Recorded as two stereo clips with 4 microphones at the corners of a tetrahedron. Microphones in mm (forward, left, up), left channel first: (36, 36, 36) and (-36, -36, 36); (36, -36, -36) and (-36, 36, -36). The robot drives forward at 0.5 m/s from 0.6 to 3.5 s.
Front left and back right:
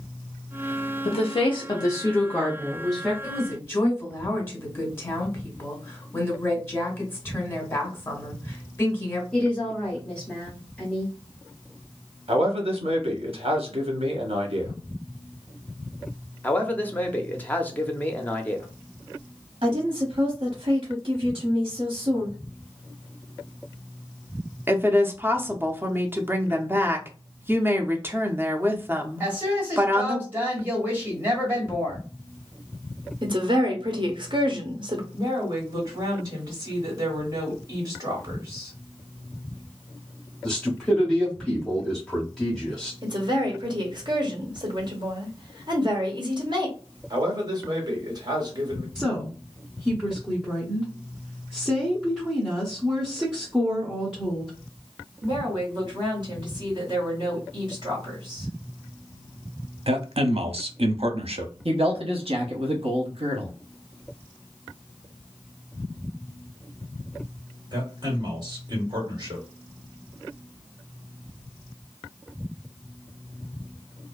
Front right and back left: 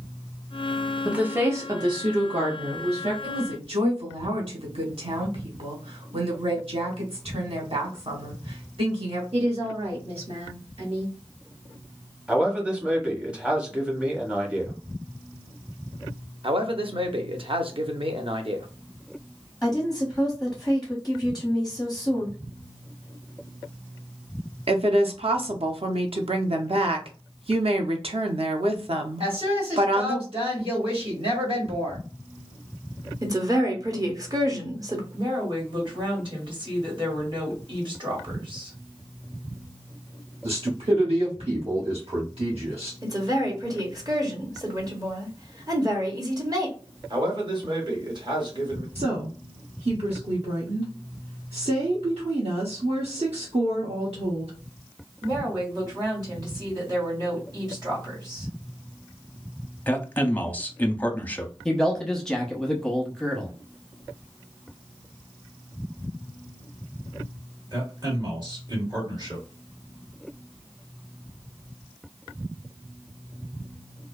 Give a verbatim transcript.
But the face of the pseudo-gardener was very... It was a joyful hour to the good town people when the red jackets turned their backs on them, thinking of... It is all right, Miss Mann. I mean... However this may be, it has given me an idea. However this may be, it has given me an idea. I didn't suppose that fate would give you to me so soon. If it is possible for me to bring them back, you may return there with them. As soon as his but job's the... done, he'll wish he'd never been born. It's a very pretty excursion, said... Merriwig looked round him to see that there were no eavesdroppers. The stupidity of people is prodigious. It's a very pretty excursion, said Winterbourne, and very easy to make. However this may be, it has given me... So, he briskly brightened, say between us we're six score all told. Merriwig looked round him to see that there were no eavesdroppers. Cat and Mouse in partnership. He belted his jacket with a gold girdle. Cat and Mouse in partnership.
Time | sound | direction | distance
1.1 | a woman speaking | 55° left | 0.6 m
3.2 | a woman speaking | 105° left | 1.2 m
9.3 | a woman speaking | 130° left | 1.0 m
12.3 | a man speaking | 145° right | 1.0 m
16.4 | a man speaking | 120° left | 0.6 m
19.6 | a woman speaking | 135° right | 0.7 m
24.7 | a woman speaking | 155° left | 0.6 m
29.2 | a woman speaking | 155° left | 1.5 m
33.2 | a woman speaking | 170° right | 0.8 m
35.1 | a woman speaking | 175° left | 1.9 m
40.4 | a man speaking | 130° left | 1.1 m
43.0 | a woman speaking | 175° right | 1.0 m
47.1 | a man speaking | 175° left | 1.3 m
49.0 | a woman speaking | 145° left | 1.0 m
55.2 | a woman speaking | straight behind | 2.0 m
59.9 | a man speaking | 120° right | 0.5 m
61.6 | a man speaking | 130° right | 0.7 m
67.7 | a man speaking | 175° right | 1.8 m